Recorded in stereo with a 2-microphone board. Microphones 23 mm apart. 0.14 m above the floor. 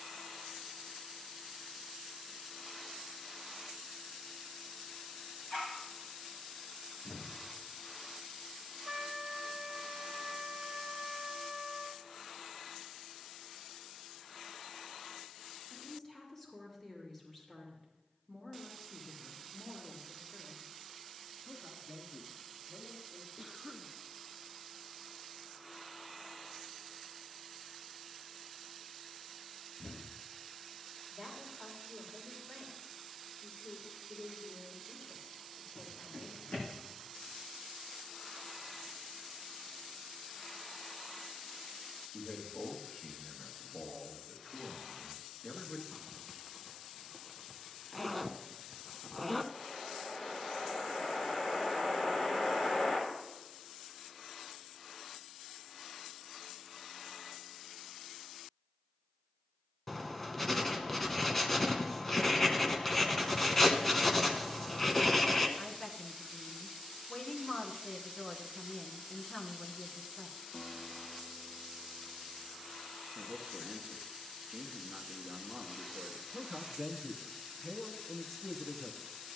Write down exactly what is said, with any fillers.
At least half a score of theories were started, more or less suitably, more or less absurd. Hookup venue. Tenants and... That will cost you a hundred francs. You see, it is your institution. It's your foundation. We had both seen them at the ball, the tour line, everybody. Waiting modestly at the door to come in and tell me what he had discovered. Her hopes were answered. Jane had not been gone long before the hookup venue, pale and exquisite as ever.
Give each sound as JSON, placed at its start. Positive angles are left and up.
{"t": 5.5, "sound": "a dog barking", "side_deg": 70, "distance_m": 3.5}
{"t": 7.0, "sound": "an explosion", "side_deg": 45, "distance_m": 1.6}
{"t": 8.8, "sound": "a trumpet", "side_deg": -30, "distance_m": 0.9}
{"t": 15.7, "sound": "a woman speaking", "side_deg": 10, "distance_m": 2.0}
{"t": 21.4, "sound": "a man speaking", "side_deg": -35, "distance_m": 1.6}
{"t": 23.4, "sound": "a cough", "side_deg": -5, "distance_m": 1.0}
{"t": 29.8, "sound": "an explosion", "side_deg": 60, "distance_m": 0.7}
{"t": 31.1, "sound": "a woman speaking", "side_deg": 50, "distance_m": 5.5}
{"t": 35.8, "sound": "a drawer", "side_deg": 75, "distance_m": 4.0}
{"t": 42.1, "sound": "a man speaking", "side_deg": 35, "distance_m": 2.0}
{"t": 45.9, "sound": "a zipper", "side_deg": 5, "distance_m": 0.6}
{"t": 49.5, "sound": "a whoosh", "side_deg": 35, "distance_m": 3.5}
{"t": 59.9, "sound": "writing", "side_deg": 10, "distance_m": 0.8}
{"t": 65.6, "sound": "a woman speaking", "side_deg": 30, "distance_m": 1.3}
{"t": 70.5, "sound": "a guitar", "side_deg": 45, "distance_m": 1.2}
{"t": 73.2, "sound": "a man speaking", "side_deg": -40, "distance_m": 1.4}
{"t": 76.3, "sound": "a man speaking", "side_deg": 5, "distance_m": 1.1}